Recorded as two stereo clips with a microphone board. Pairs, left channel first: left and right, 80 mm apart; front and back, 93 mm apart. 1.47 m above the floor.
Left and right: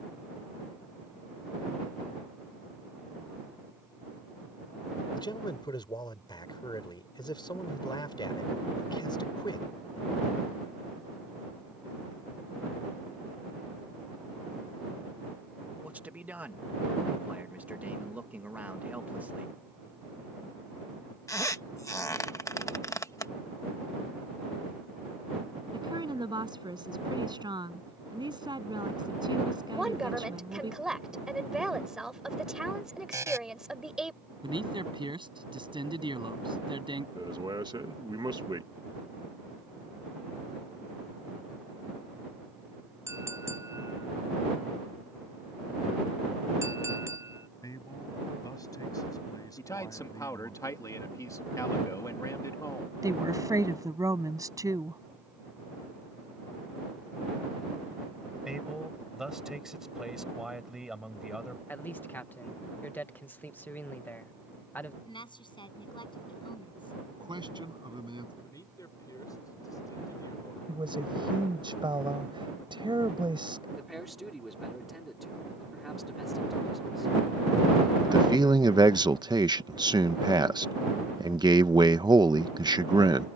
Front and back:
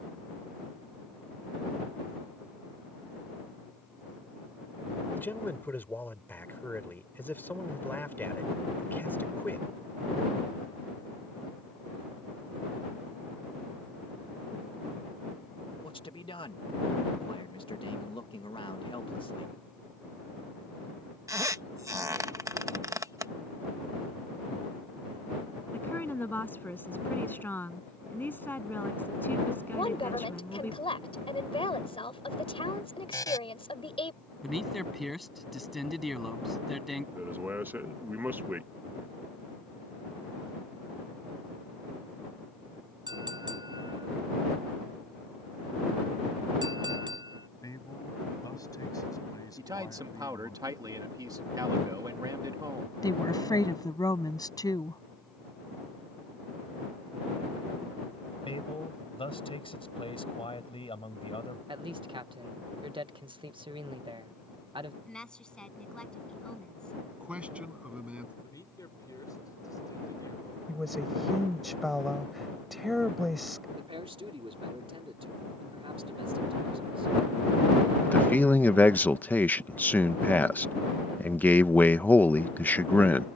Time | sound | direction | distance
5.2 | a man speaking | 70° left | ?
15.8 | a man speaking | 20° right | ?
21.3 | a squeak | 130° left | ?
25.7 | a woman speaking | 70° right | ?
29.7 | a woman speaking | 10° right | ?
33.1 | a buzzer | 45° right | ?
34.4 | a man speaking | 90° right | ?
37.1 | a man speaking | 110° right | ?
43.1 | a clink | 140° right | ?
47.6 | a man speaking | 50° left | ?
49.6 | a man speaking | 135° left | ?
53.0 | a woman speaking | 45° right | ?
58.5 | a man speaking | 5° right | ?
61.7 | a man speaking | 155° left | ?
65.0 | a woman speaking | 80° left | ?
67.1 | a man speaking | 105° right | ?
68.4 | a man speaking | 50° left | ?
70.7 | a woman speaking | 90° right | ?
73.8 | a man speaking | straight behind | ?
78.0 | a man speaking | 70° right | ?